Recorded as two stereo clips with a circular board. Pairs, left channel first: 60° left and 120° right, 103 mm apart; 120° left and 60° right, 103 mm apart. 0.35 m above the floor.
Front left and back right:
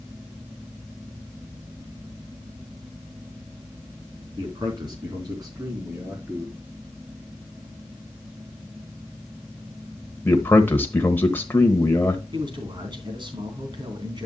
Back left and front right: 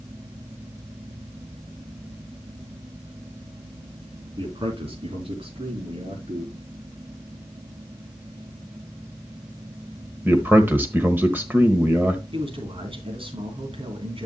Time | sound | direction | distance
4.4 | a man speaking | 85° right | 3.5 m
10.2 | a man speaking | straight ahead | 1.2 m
12.3 | a man speaking | 85° right | 3.5 m